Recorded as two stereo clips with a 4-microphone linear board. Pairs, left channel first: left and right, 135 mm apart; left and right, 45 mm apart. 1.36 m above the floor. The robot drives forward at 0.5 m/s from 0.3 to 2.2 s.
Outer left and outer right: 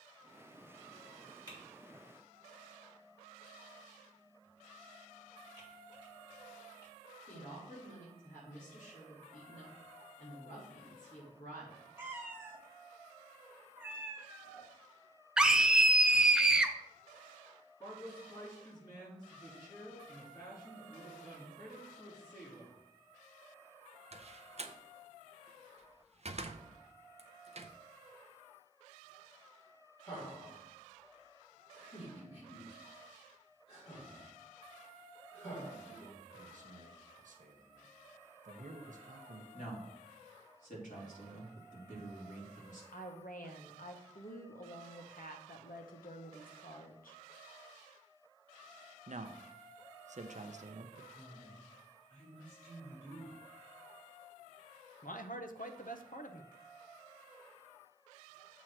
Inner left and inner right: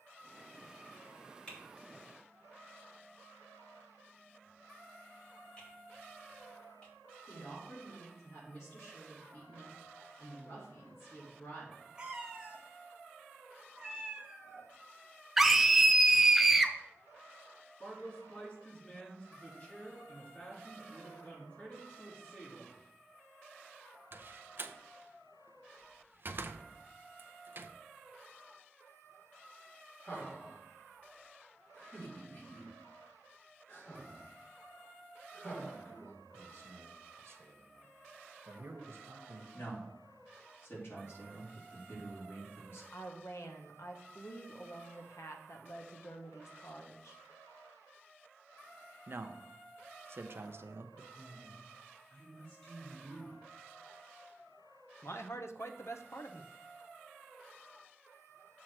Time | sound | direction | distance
1.5 | typing on a keyboard | 30° left (ahead or behind) | 3 m
7.3 | a woman speaking | 70° left (ahead or behind) | 4 m
12.0 | a cat meowing | 15° right (ahead or behind) | 1.3 m
15.4 | a scream | 5° right (ahead or behind) | 0.7 m
17.8 | a man speaking | 35° left (ahead or behind) | 3.5 m
24.1 | a door slam | 50° right (ahead or behind) | 0.5 m
30.0 | laughter | 45° left (ahead or behind) | 3.5 m
36.3 | a man speaking | 65° right (ahead or behind) | 1.1 m
39.5 | a man speaking | 60° left (ahead or behind) | 2.5 m
42.9 | a woman speaking | 85° left | 0.9 m
49.1 | a man speaking | 55° right (ahead or behind) | 0.6 m
51.1 | a woman speaking | 30° left (ahead or behind) | 2 m
55.0 | a man speaking | 75° left (ahead or behind) | 0.6 m